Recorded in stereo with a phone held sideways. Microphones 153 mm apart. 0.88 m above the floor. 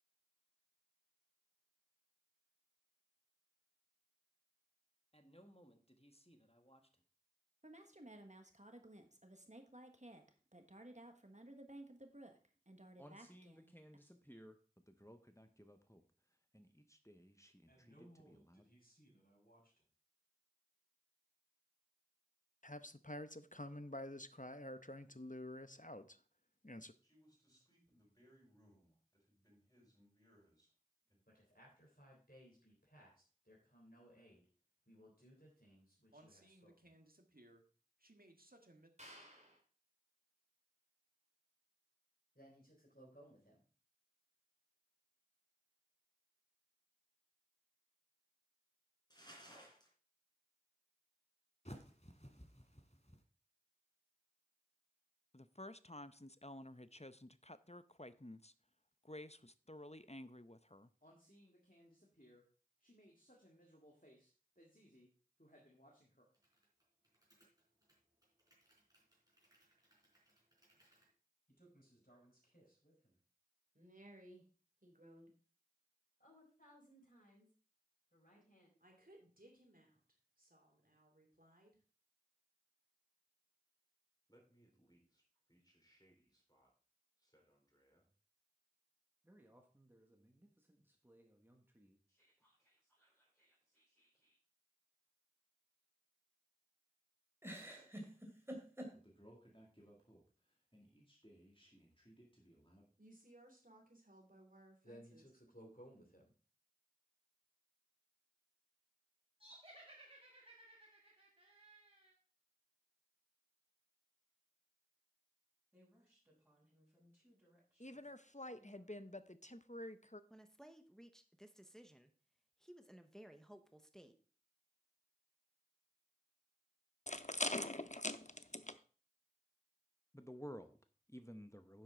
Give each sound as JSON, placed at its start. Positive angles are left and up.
{"t": 5.1, "sound": "a man speaking", "side_deg": 40, "distance_m": 1.3}
{"t": 7.6, "sound": "a woman speaking", "side_deg": -50, "distance_m": 1.4}
{"t": 13.0, "sound": "a man speaking", "side_deg": 15, "distance_m": 0.7}
{"t": 14.8, "sound": "a man speaking", "side_deg": 20, "distance_m": 0.9}
{"t": 17.7, "sound": "a man speaking", "side_deg": 85, "distance_m": 5.0}
{"t": 22.6, "sound": "a man speaking", "side_deg": 60, "distance_m": 0.7}
{"t": 27.0, "sound": "a man speaking", "side_deg": 25, "distance_m": 5.0}
{"t": 31.3, "sound": "a man speaking", "side_deg": 85, "distance_m": 3.5}
{"t": 36.1, "sound": "a man speaking", "side_deg": -75, "distance_m": 1.5}
{"t": 39.0, "sound": "a clap", "side_deg": -50, "distance_m": 3.0}
{"t": 42.4, "sound": "a man speaking", "side_deg": 80, "distance_m": 4.0}
{"t": 49.1, "sound": "crumpling", "side_deg": 30, "distance_m": 3.5}
{"t": 51.6, "sound": "a bird", "side_deg": 45, "distance_m": 1.3}
{"t": 55.3, "sound": "a woman speaking", "side_deg": 45, "distance_m": 0.5}
{"t": 61.0, "sound": "a man speaking", "side_deg": 65, "distance_m": 1.8}
{"t": 66.3, "sound": "typing on a keyboard", "side_deg": -25, "distance_m": 4.0}
{"t": 71.5, "sound": "a man speaking", "side_deg": 75, "distance_m": 5.5}
{"t": 73.8, "sound": "a woman speaking", "side_deg": -65, "distance_m": 2.5}
{"t": 76.2, "sound": "a woman speaking", "side_deg": 65, "distance_m": 4.5}
{"t": 78.8, "sound": "a woman speaking", "side_deg": -75, "distance_m": 3.0}
{"t": 84.3, "sound": "a man speaking", "side_deg": 25, "distance_m": 3.5}
{"t": 89.2, "sound": "a man speaking", "side_deg": -15, "distance_m": 1.5}
{"t": 92.1, "sound": "whispering", "side_deg": 5, "distance_m": 4.0}
{"t": 97.4, "sound": "a giggle", "side_deg": -15, "distance_m": 2.0}
{"t": 98.9, "sound": "a man speaking", "side_deg": 35, "distance_m": 2.0}
{"t": 103.0, "sound": "a woman speaking", "side_deg": -65, "distance_m": 3.0}
{"t": 104.8, "sound": "a man speaking", "side_deg": 70, "distance_m": 2.5}
{"t": 109.4, "sound": "laughter", "side_deg": -40, "distance_m": 1.7}
{"t": 115.7, "sound": "a woman speaking", "side_deg": -15, "distance_m": 5.5}
{"t": 117.8, "sound": "a woman speaking", "side_deg": 50, "distance_m": 0.7}
{"t": 120.3, "sound": "a woman speaking", "side_deg": 5, "distance_m": 0.9}
{"t": 127.1, "sound": "a rattle", "side_deg": 50, "distance_m": 0.5}
{"t": 130.1, "sound": "a man speaking", "side_deg": 20, "distance_m": 0.7}